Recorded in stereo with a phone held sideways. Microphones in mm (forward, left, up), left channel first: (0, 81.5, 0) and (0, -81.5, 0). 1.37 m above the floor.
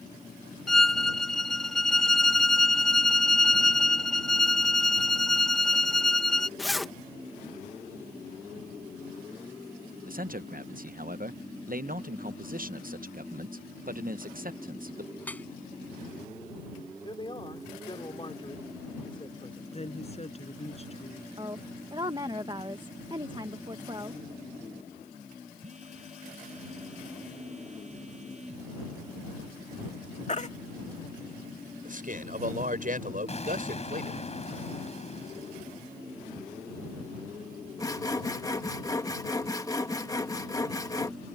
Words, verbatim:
The centre of gravity, however, lay not in composition of such a government, but in its acceptance of the... There they are, General Marjorie. Then he said to the beech tree, "Oh, at all manner of hours, any time before twelve." The skin of a large antelope thus inflated.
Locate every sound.
0.7 s a violin: 5° left (ahead or behind)
6.6 s a zipper: centre (ahead or behind)
10.1 s a man speaking: 60° right (ahead or behind)
15.2 s dripping: 10° left (ahead or behind)
17.0 s a man speaking: 30° left (ahead or behind)
19.7 s a woman speaking: 40° left (ahead or behind)
21.4 s a woman speaking: 25° right (ahead or behind)
25.6 s a phone buzzing: 50° right (ahead or behind)
30.3 s a baby crying: 45° left (ahead or behind)
31.9 s a man speaking: 55° right (ahead or behind)
33.3 s an explosion: 45° left (ahead or behind)
37.8 s sawing: 20° left (ahead or behind)